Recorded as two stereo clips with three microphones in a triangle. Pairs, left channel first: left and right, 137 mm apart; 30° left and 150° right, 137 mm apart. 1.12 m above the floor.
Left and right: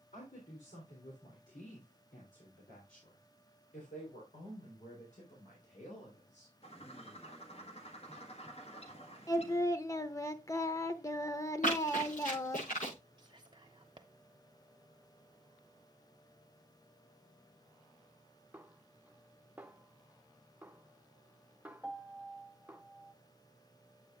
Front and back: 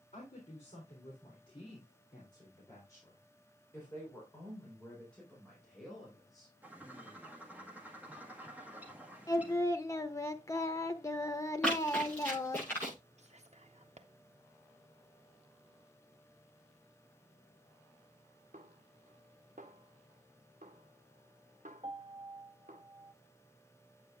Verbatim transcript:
"I could do something with my teeth," answered the bachelor, "if they were only where the tip of my tail is."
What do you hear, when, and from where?
0.1 s a woman speaking: 65° left, 3.5 m; by 6.5 s 120° left, 5 m
6.6 s a bird: 135° left, 1.7 m
9.3 s singing: 60° left, 0.8 m
11.6 s running footsteps: 115° left, 9 m; by 12.9 s 105° left, 8 m
13.2 s whispering: 135° right, 0.6 m
18.5 s a snare drum: 170° right, 0.8 m
21.8 s a piano: 175° left, 0.6 m